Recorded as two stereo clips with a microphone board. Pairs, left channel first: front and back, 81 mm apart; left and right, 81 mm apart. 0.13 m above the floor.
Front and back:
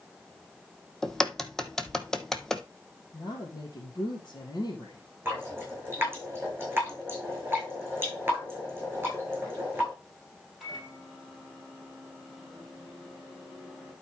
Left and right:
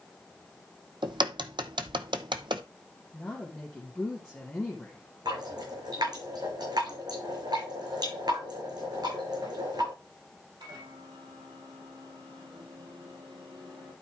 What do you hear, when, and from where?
1.0 s a crack: 85° right, 0.8 m
3.1 s a woman speaking: 15° left, 2.5 m
5.2 s dripping: 115° right, 6.5 m
10.6 s a microwave: 95° right, 5 m